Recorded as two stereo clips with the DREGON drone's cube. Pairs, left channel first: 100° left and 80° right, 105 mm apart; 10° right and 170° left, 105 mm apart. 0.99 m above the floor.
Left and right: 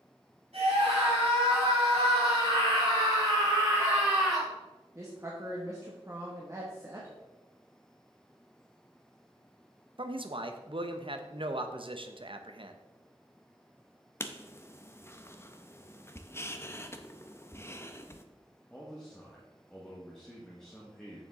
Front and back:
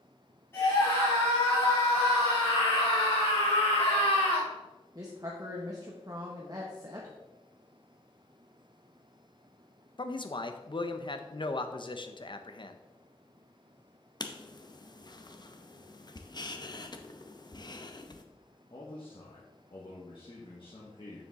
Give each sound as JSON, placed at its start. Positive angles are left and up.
{"t": 0.5, "sound": "a scream", "azimuth_deg": -80, "distance_m": 4.0}
{"t": 5.0, "sound": "a woman speaking", "azimuth_deg": -135, "distance_m": 1.1}
{"t": 10.0, "sound": "a man speaking", "azimuth_deg": -50, "distance_m": 0.7}
{"t": 14.2, "sound": "writing", "azimuth_deg": 35, "distance_m": 0.6}
{"t": 18.7, "sound": "a man speaking", "azimuth_deg": 15, "distance_m": 1.2}